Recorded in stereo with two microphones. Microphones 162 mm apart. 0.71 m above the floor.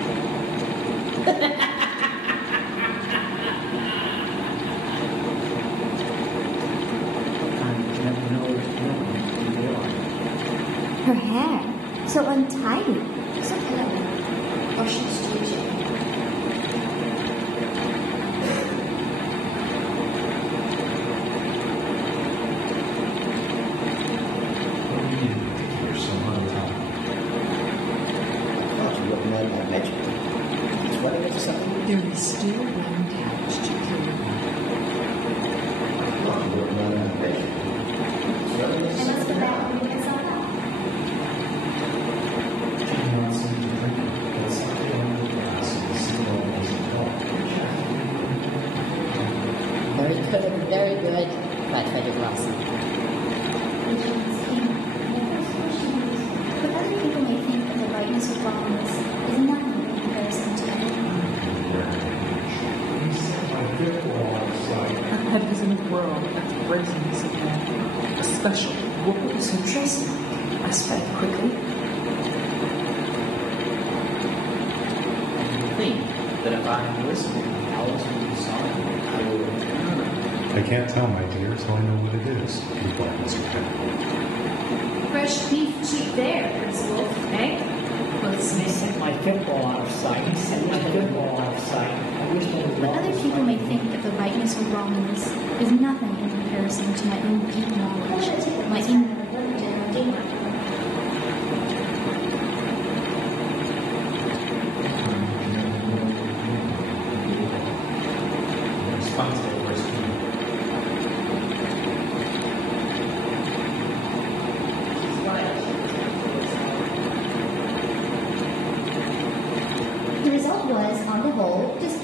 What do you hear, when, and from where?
1.3 s laughter: 25° right (ahead or behind), 0.7 m; by 5.0 s 55° right (ahead or behind), 2.5 m
7.4 s a man speaking: 10° right (ahead or behind), 1.2 m
11.1 s a woman speaking: 15° right (ahead or behind), 0.7 m
13.7 s a woman speaking: 55° right (ahead or behind), 1.7 m
18.4 s a cough: 70° right (ahead or behind), 3.5 m
24.9 s a man speaking: 45° right (ahead or behind), 2.5 m
28.6 s a man speaking: 50° left (ahead or behind), 0.8 m
31.9 s a woman speaking: 50° right (ahead or behind), 0.6 m
36.0 s a man speaking: 70° right (ahead or behind), 2.5 m
39.0 s a woman speaking: 60° right (ahead or behind), 2 m
42.9 s a man speaking: 65° right (ahead or behind), 3.5 m
47.3 s a man speaking: 70° right (ahead or behind), 4.5 m
50.0 s a woman speaking: 25° right (ahead or behind), 0.7 m
53.9 s a woman speaking: 65° right (ahead or behind), 3.5 m
56.6 s a woman speaking: 20° left (ahead or behind), 1.5 m
61.0 s a man speaking: 80° right, 4 m
62.9 s a man speaking: 65° right (ahead or behind), 2 m
65.1 s a woman speaking: 25° right (ahead or behind), 0.8 m
69.2 s a woman speaking: 15° left (ahead or behind), 1.3 m
75.4 s a man speaking: 5° right (ahead or behind), 1.3 m
80.5 s a man speaking: 60° right (ahead or behind), 1.0 m
85.1 s a woman speaking: centre (ahead or behind), 1.3 m
88.5 s a man speaking: 45° left (ahead or behind), 1.1 m
90.2 s a man speaking: 60° left (ahead or behind), 2 m
92.8 s a woman speaking: centre (ahead or behind), 0.8 m
98.1 s a woman speaking: 55° left (ahead or behind), 2.5 m
104.8 s a man speaking: 75° right (ahead or behind), 4 m
108.8 s a man speaking: 30° left (ahead or behind), 1.9 m
115.0 s a woman speaking: 55° left (ahead or behind), 2.5 m
120.2 s a woman speaking: 50° left (ahead or behind), 0.7 m